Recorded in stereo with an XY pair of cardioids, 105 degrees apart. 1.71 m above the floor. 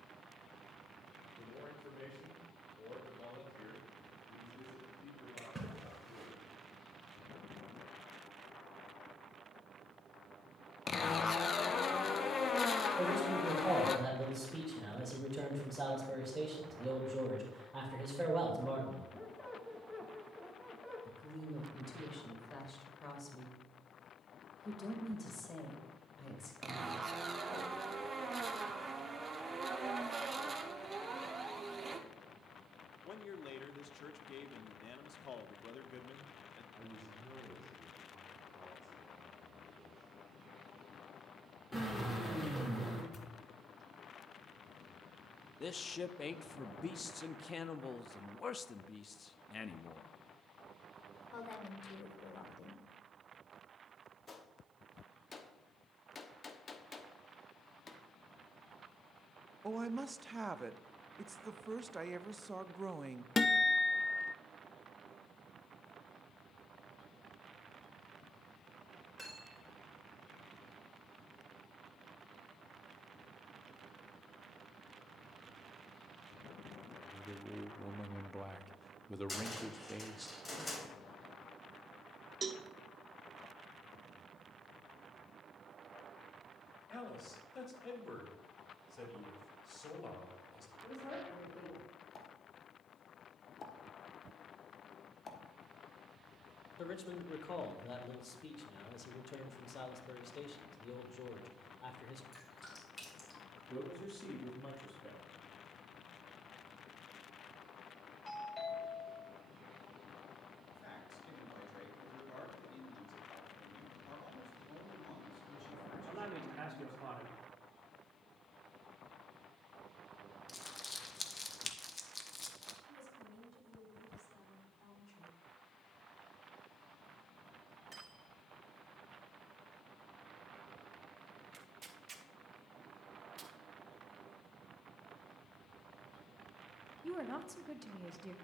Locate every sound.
1.4 s a man speaking: 60° left, 1.9 m; by 6.4 s 55° left, 4.5 m
5.4 s a splash: 20° right, 2.5 m
10.9 s a zipper: 40° left, 0.8 m
13.0 s a man speaking: 15° right, 3 m
19.1 s a squeak: 10° left, 1.8 m
21.1 s a woman speaking: 30° left, 2.5 m
26.6 s a zipper: 35° right, 1.0 m
33.0 s a man speaking: 55° left, 0.8 m
36.7 s a man speaking: 10° left, 1.8 m
41.7 s a drill: 15° left, 3 m
43.1 s a pop: 45° left, 1.5 m
45.6 s a man speaking: 35° left, 0.6 m
51.3 s a woman speaking: 55° left, 1.5 m
54.3 s a gunshot: 35° left, 1.0 m
59.6 s a woman speaking: 30° right, 0.5 m
63.4 s a guitar: 30° left, 0.6 m
69.2 s cutlery clinking: straight ahead, 4 m
77.0 s a man speaking: 5° right, 0.7 m
79.3 s a cupboard door: 20° left, 2.5 m
82.4 s a cowbell: 45° right, 0.6 m
86.9 s a man speaking: 35° left, 3 m
90.8 s a woman speaking: 45° left, 3.5 m
92.2 s a pop: 40° left, 1.3 m
96.8 s a man speaking: 50° left, 1.5 m
102.3 s dripping: 20° left, 4.5 m
103.7 s a man speaking: 25° left, 4 m
108.3 s a doorbell: 15° left, 2.5 m
110.7 s a man speaking: 55° left, 4 m
116.1 s a man speaking: 45° right, 1.1 m
120.5 s crumpling: 20° left, 1.1 m
122.8 s a woman speaking: 50° left, 4.5 m
127.9 s cutlery clinking: 25° right, 3 m
131.5 s tearing paper: 35° right, 1.2 m
137.0 s a woman speaking: 10° right, 1.1 m